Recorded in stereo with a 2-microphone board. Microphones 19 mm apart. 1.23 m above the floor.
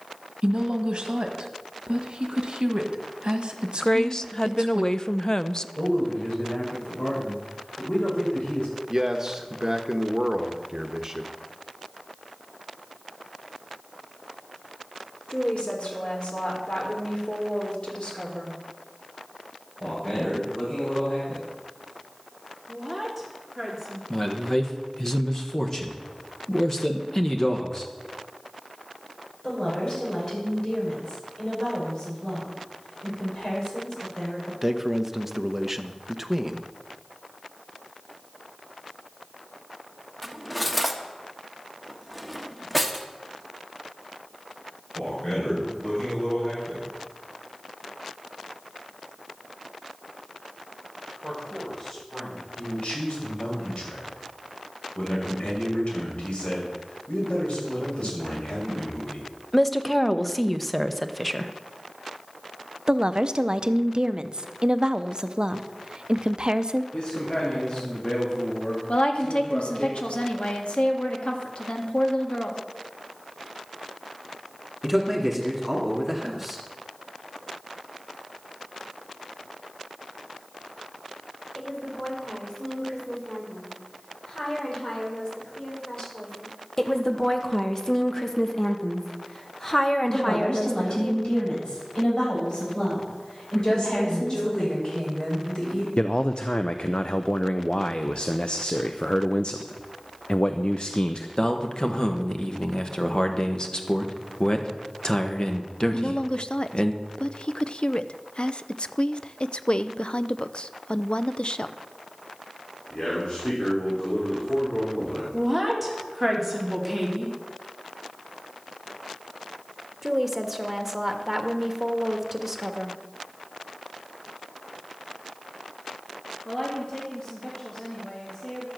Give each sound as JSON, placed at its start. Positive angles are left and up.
{"t": 0.4, "sound": "a woman speaking", "side_deg": -60, "distance_m": 1.5}
{"t": 3.8, "sound": "a woman speaking", "side_deg": 40, "distance_m": 0.5}
{"t": 5.8, "sound": "a man speaking", "side_deg": 70, "distance_m": 6.0}
{"t": 8.9, "sound": "a man speaking", "side_deg": -30, "distance_m": 1.0}
{"t": 15.3, "sound": "a woman speaking", "side_deg": 80, "distance_m": 3.5}
{"t": 19.8, "sound": "a man speaking", "side_deg": 45, "distance_m": 7.0}
{"t": 22.7, "sound": "a woman speaking", "side_deg": -5, "distance_m": 3.5}
{"t": 24.1, "sound": "a man speaking", "side_deg": 30, "distance_m": 1.1}
{"t": 29.4, "sound": "a woman speaking", "side_deg": 40, "distance_m": 6.0}
{"t": 34.6, "sound": "a man speaking", "side_deg": -20, "distance_m": 0.9}
{"t": 40.2, "sound": "cutlery clinking", "side_deg": 5, "distance_m": 1.0}
{"t": 45.0, "sound": "a man speaking", "side_deg": 40, "distance_m": 6.5}
{"t": 51.2, "sound": "a man speaking", "side_deg": 25, "distance_m": 5.0}
{"t": 52.6, "sound": "a man speaking", "side_deg": 80, "distance_m": 5.5}
{"t": 59.5, "sound": "a woman speaking", "side_deg": 10, "distance_m": 0.8}
{"t": 62.9, "sound": "a woman speaking", "side_deg": -50, "distance_m": 0.6}
{"t": 66.9, "sound": "a man speaking", "side_deg": 55, "distance_m": 3.0}
{"t": 68.9, "sound": "a woman speaking", "side_deg": 85, "distance_m": 1.9}
{"t": 74.8, "sound": "a man speaking", "side_deg": -10, "distance_m": 2.0}
{"t": 81.5, "sound": "a woman speaking", "side_deg": 45, "distance_m": 4.5}
{"t": 86.8, "sound": "a woman speaking", "side_deg": 20, "distance_m": 1.5}
{"t": 90.1, "sound": "a woman speaking", "side_deg": 50, "distance_m": 7.5}
{"t": 93.6, "sound": "a woman speaking", "side_deg": 35, "distance_m": 6.0}
{"t": 96.0, "sound": "a man speaking", "side_deg": 65, "distance_m": 0.6}
{"t": 101.4, "sound": "a man speaking", "side_deg": 50, "distance_m": 1.4}
{"t": 105.9, "sound": "a woman speaking", "side_deg": 60, "distance_m": 0.5}
{"t": 112.9, "sound": "a man speaking", "side_deg": 55, "distance_m": 4.0}
{"t": 115.3, "sound": "a woman speaking", "side_deg": -5, "distance_m": 3.0}
{"t": 120.0, "sound": "a woman speaking", "side_deg": -10, "distance_m": 1.5}
{"t": 126.5, "sound": "a woman speaking", "side_deg": 35, "distance_m": 2.0}